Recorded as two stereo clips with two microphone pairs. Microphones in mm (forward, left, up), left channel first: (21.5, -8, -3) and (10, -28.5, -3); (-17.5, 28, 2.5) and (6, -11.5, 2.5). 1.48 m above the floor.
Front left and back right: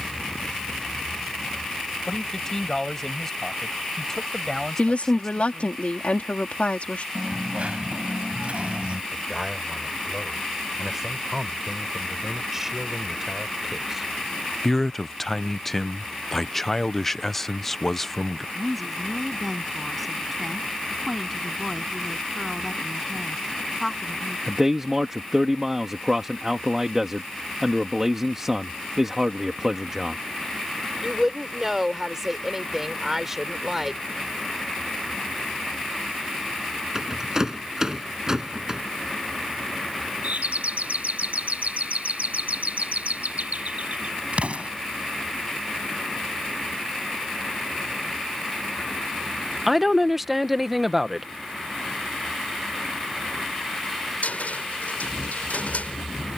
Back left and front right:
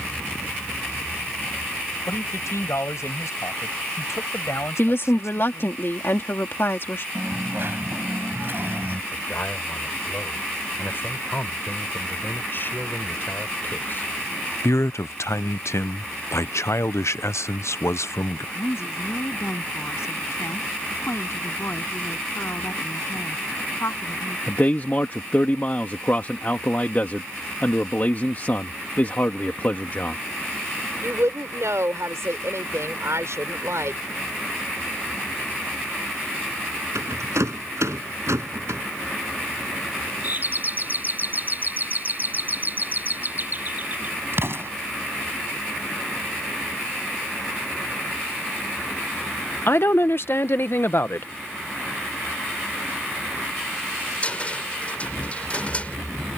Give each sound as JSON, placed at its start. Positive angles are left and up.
{"t": 2.0, "sound": "a man speaking", "azimuth_deg": 130}
{"t": 4.8, "sound": "a woman speaking", "azimuth_deg": 85}
{"t": 7.2, "sound": "a dropped coin", "azimuth_deg": -95}
{"t": 9.1, "sound": "a man speaking", "azimuth_deg": 165}
{"t": 14.6, "sound": "a man speaking", "azimuth_deg": 135}
{"t": 18.6, "sound": "a woman speaking", "azimuth_deg": 145}
{"t": 24.5, "sound": "a man speaking", "azimuth_deg": 170}
{"t": 31.0, "sound": "a woman speaking", "azimuth_deg": -50}
{"t": 37.0, "sound": "a rattle", "azimuth_deg": -55}
{"t": 40.2, "sound": "a doorbell", "azimuth_deg": -110}
{"t": 44.3, "sound": "an explosion", "azimuth_deg": -95}
{"t": 49.7, "sound": "a woman speaking", "azimuth_deg": 155}
{"t": 54.2, "sound": "a cupboard door", "azimuth_deg": 60}